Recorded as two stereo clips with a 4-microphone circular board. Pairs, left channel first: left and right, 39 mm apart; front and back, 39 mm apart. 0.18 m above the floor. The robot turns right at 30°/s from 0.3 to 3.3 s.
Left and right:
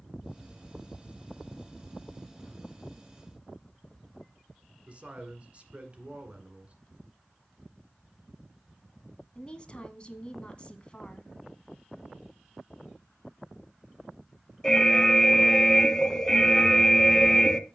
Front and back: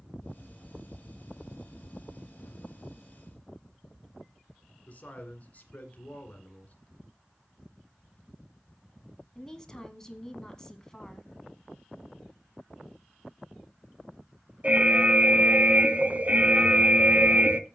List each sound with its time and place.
4.9 s a man speaking: 45° right, 1.7 m
9.3 s a woman speaking: 55° left, 1.2 m
14.6 s an alarm: 155° left, 0.8 m